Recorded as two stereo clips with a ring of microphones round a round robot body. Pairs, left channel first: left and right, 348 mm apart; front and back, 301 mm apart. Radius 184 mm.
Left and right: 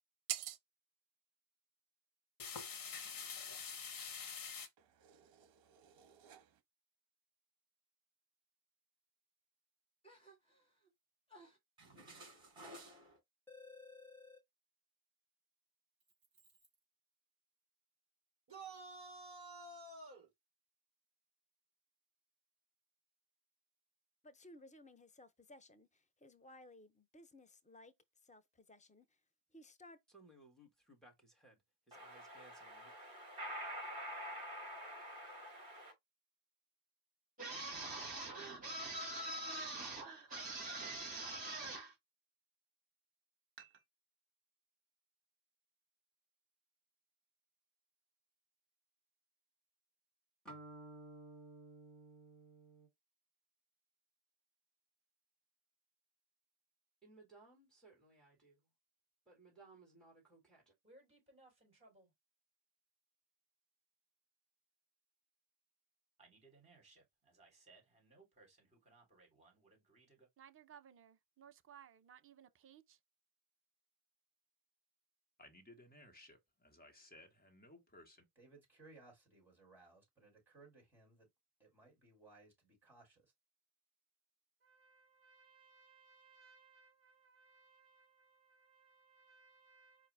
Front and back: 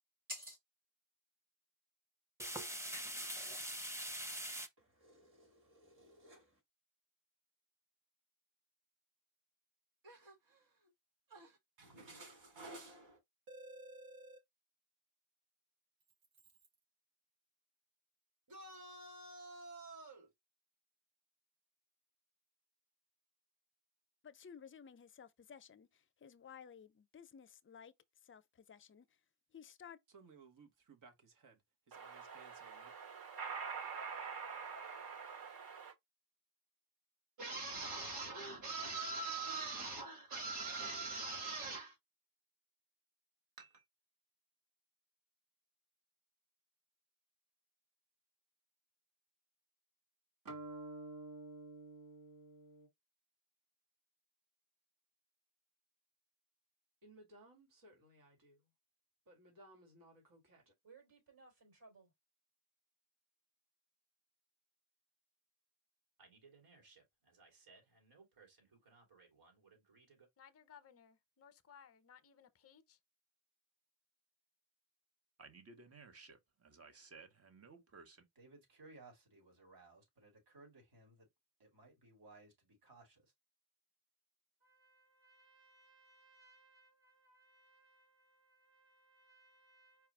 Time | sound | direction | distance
0.3 | breaking glass | 115° right | 0.6 m
2.4 | frying | 100° left | 1.0 m
4.8 | keys jangling | 120° right | 0.8 m
10.0 | a gasp | 165° left | 1.7 m
11.8 | a splash | 170° right | 3 m
13.5 | a phone ringing | 175° left | 1.1 m
16.0 | keys jangling | 160° right | 3 m
18.5 | a shout | 145° right | 3.5 m
24.2 | a woman speaking | 30° left | 0.6 m
30.1 | a man speaking | straight behind | 1.4 m
31.9 | an explosion | 165° right | 3 m
37.4 | a scream | 155° right | 3 m
43.6 | dishes clattering | 150° right | 1.7 m
50.5 | a guitar | straight behind | 1.9 m
57.0 | a woman speaking | straight behind | 2.5 m
60.8 | a woman speaking | 165° right | 4 m
66.2 | a man speaking | 165° right | 3 m
70.4 | a woman speaking | 40° right | 0.6 m
75.4 | a man speaking | 150° left | 1.3 m
78.3 | a man speaking | 175° right | 3 m
84.6 | a trumpet | 140° right | 2 m